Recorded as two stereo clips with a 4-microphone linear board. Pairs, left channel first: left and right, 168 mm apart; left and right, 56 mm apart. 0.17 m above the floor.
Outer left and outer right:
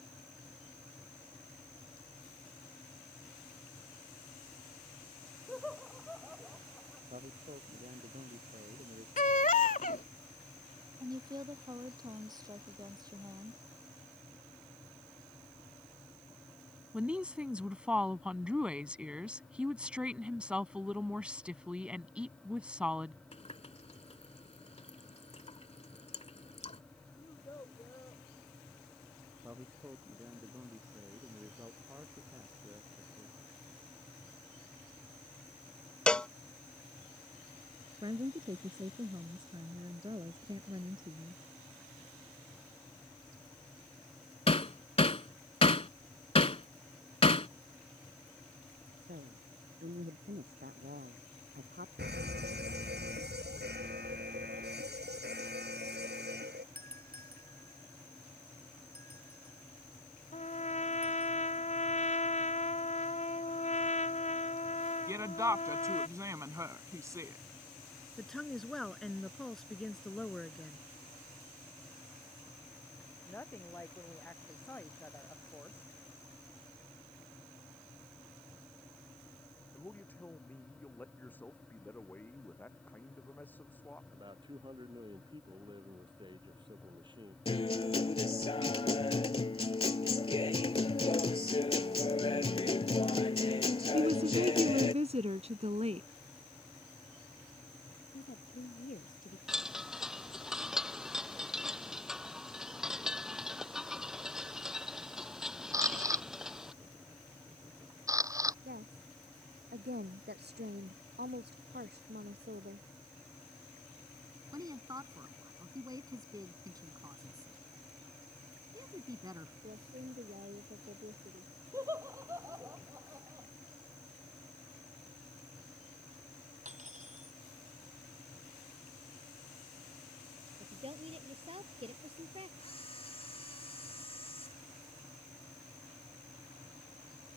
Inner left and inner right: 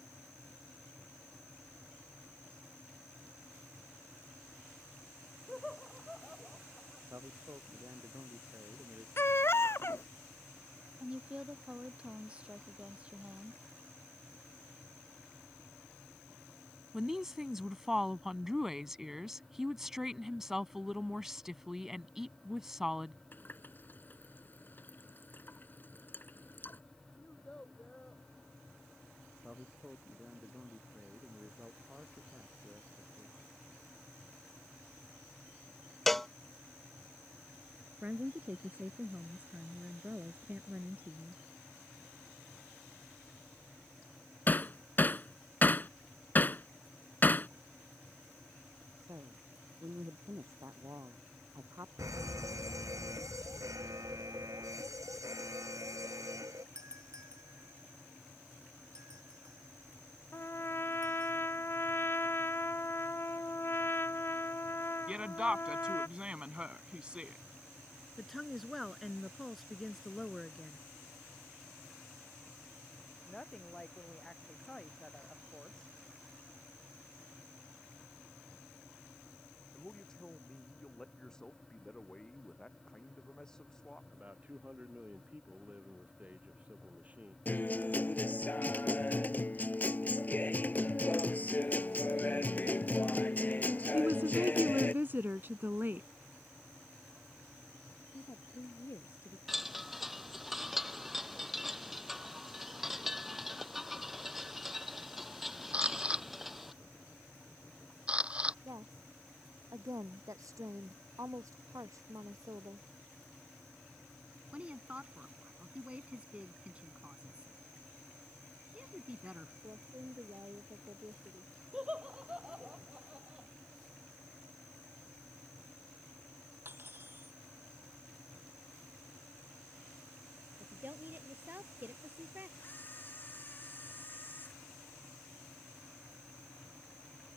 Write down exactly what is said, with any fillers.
Probably spoken down the Bundy side. Can you feel the colored tones strike against your hand? When these things would fall upon Drouet's ears, he would straighten himself a little more stiffly and eat with solid. Probably spoken down the Bundy side, and the result far surpassed your expectations. I'm going to take you safely home this time where umbrellas can't run into you. Say, when we had finished that wall, I popped it. Get a doctor to examine her, he said. The tongue is well, and the pulse begins to lower again. Nothing like when we actually saw each other, of course. And will you tell me you'll let yourself be led away with that kind of a mess of slop? About two hundred million people live in the stage of simple machines. To the sun, it's getting closer for everyone in touch. He was a regular visitor to the lake. Again, that strained, almost harsh monosyllable. When he had thought for a while, he waved his big thinking clauses. It would be better. Blessing the values of publicity. If you don't need it in the South, get it for some facts.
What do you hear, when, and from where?
5.5 s laughter: centre (ahead or behind); by 7.0 s 5° left (ahead or behind)
7.1 s a man speaking: 50° right (ahead or behind)
9.2 s a baby crying: 50° left (ahead or behind)
11.0 s a woman speaking: 25° right (ahead or behind)
16.9 s a woman speaking: 5° right (ahead or behind)
23.3 s a running tap: 40° left (ahead or behind)
27.2 s a child speaking: 20° left (ahead or behind)
29.4 s a man speaking: 10° right (ahead or behind)
36.1 s a cowbell: 5° left (ahead or behind)
38.0 s a woman speaking: 25° right (ahead or behind)
44.5 s hammering: 35° left (ahead or behind)
49.0 s a woman speaking: 75° right (ahead or behind)
52.0 s a fire alarm: 85° right
56.8 s a doorbell: 65° right (ahead or behind)
60.3 s a trumpet: 45° left (ahead or behind)
65.1 s a woman speaking: 20° right (ahead or behind)
68.2 s a woman speaking: centre (ahead or behind)
73.2 s a woman speaking: 10° left (ahead or behind)
79.7 s a man speaking: 10° left (ahead or behind)
84.1 s a man speaking: 30° right (ahead or behind)
87.5 s a guitar: 35° left (ahead or behind)
93.9 s a woman speaking: 40° right (ahead or behind)
98.1 s a woman speaking: 55° left (ahead or behind)
99.5 s a chime: 5° right (ahead or behind)
105.7 s a camera shutter: 20° right (ahead or behind)
108.7 s a woman speaking: 80° right
114.5 s a woman speaking: 25° right (ahead or behind)
119.6 s a woman speaking: 55° right (ahead or behind)
121.7 s laughter: 15° right (ahead or behind)
126.7 s cutlery clinking: 45° right (ahead or behind)
130.6 s a woman speaking: 35° right (ahead or behind)
132.6 s a camera shutter: 35° left (ahead or behind)